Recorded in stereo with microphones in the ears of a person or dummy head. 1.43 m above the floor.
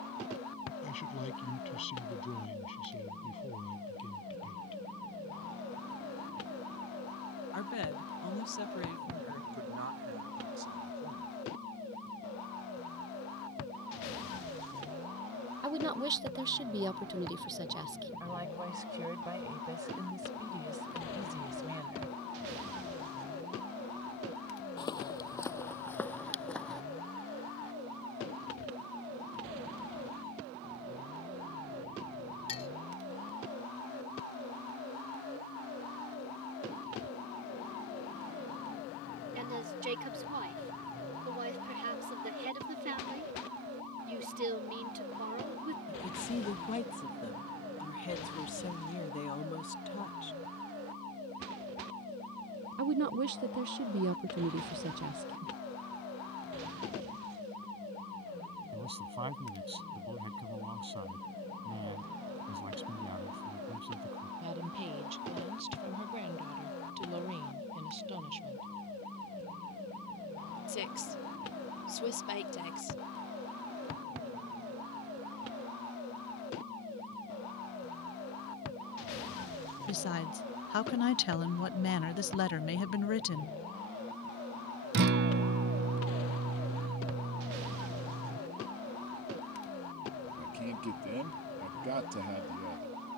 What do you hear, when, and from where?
0.8 s a man speaking: 35° left (ahead or behind); by 4.8 s 25° left (ahead or behind)
7.5 s a woman speaking: 75° left (ahead or behind)
9.5 s a man speaking: 70° right (ahead or behind)
15.6 s a woman speaking: 20° right (ahead or behind)
18.2 s a woman speaking: 20° right (ahead or behind)
24.8 s footsteps: 20° left (ahead or behind); by 26.8 s centre (ahead or behind)
32.5 s a clink: 35° left (ahead or behind)
39.4 s a woman speaking: 50° right (ahead or behind)
45.9 s a woman speaking: 30° left (ahead or behind)
52.8 s a woman speaking: 50° right (ahead or behind)
58.7 s a man speaking: 30° right (ahead or behind)
64.4 s a woman speaking: 35° right (ahead or behind)
70.7 s a woman speaking: 65° left (ahead or behind)
79.9 s a woman speaking: 60° left (ahead or behind)
84.9 s a guitar: 55° right (ahead or behind)
90.4 s a man speaking: 45° right (ahead or behind)